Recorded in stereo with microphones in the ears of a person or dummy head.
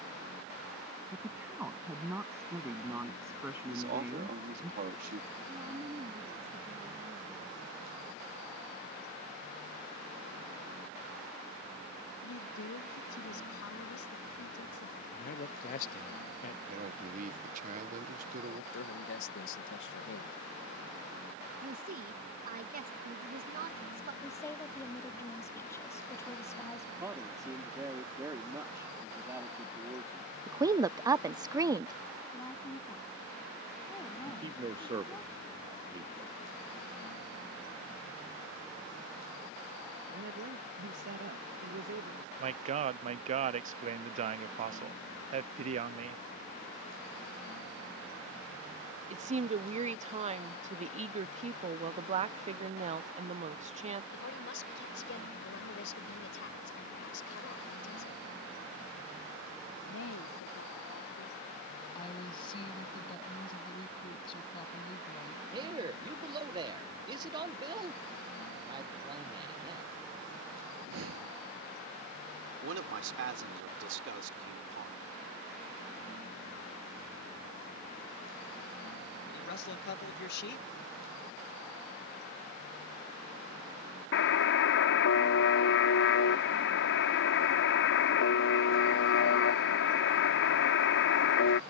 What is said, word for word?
But the Count had not studied non-expression in vain. This author on his part should... Why let gas down? I don't believe the child understood a word. I'm guessing this touched her hair. You see, I guessed through his nonsense, but we say that he omitted during speeches, which were disguised. Father seemed very, very much in his attitude towards him. The Queen looked up and screamed. Why thank God? Oh, no. Keep no servant. I hate them. When at length he sat up and was able to... My God, my God, exclaimed the dying apostle. Have pity on me. It seemed a weary time to the eager people while the black figure knelt and the monks chanted. The party must be kept together or run the risk of being attacked and perhaps cut off in detail. Nay, said Doctor Faustus. I will see that the buttons of the recruits are properly bright. Here, you below there. Is it on film? Tried the blind man again. One of my spasms of disgust came upon me. Did he rustle a couple of your sheep?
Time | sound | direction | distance
1.1 | a woman speaking | 15° right (ahead or behind) | ?
3.7 | a man speaking | 50° right (ahead or behind) | ?
5.5 | a woman speaking | 25° right (ahead or behind) | ?
12.2 | a woman speaking | 85° left | ?
15.1 | a man speaking | 50° left (ahead or behind) | ?
16.7 | a man speaking | 40° right (ahead or behind) | ?
18.7 | a man speaking | 65° left (ahead or behind) | ?
21.6 | a woman speaking | 50° right (ahead or behind) | ?
24.2 | a woman speaking | 10° left (ahead or behind) | ?
27.0 | a man speaking | 20° right (ahead or behind) | ?
30.5 | a woman speaking | 25° right (ahead or behind) | ?
32.3 | a woman speaking | 15° left (ahead or behind) | ?
34.3 | a man speaking | 25° right (ahead or behind) | ?
40.1 | a man speaking | 60° right (ahead or behind) | ?
42.4 | a man speaking | 40° right (ahead or behind) | ?
49.1 | a woman speaking | 40° right (ahead or behind) | ?
54.1 | a woman speaking | 70° left (ahead or behind) | ?
59.9 | a woman speaking | 75° left (ahead or behind) | ?
62.0 | a woman speaking | 35° left (ahead or behind) | ?
65.5 | a man speaking | 20° right (ahead or behind) | ?
70.8 | a whoosh | 80° right | ?
72.6 | a man speaking | 65° right (ahead or behind) | ?
79.3 | a man speaking | 65° left (ahead or behind) | ?
84.1 | a buzzer | 65° left (ahead or behind) | ?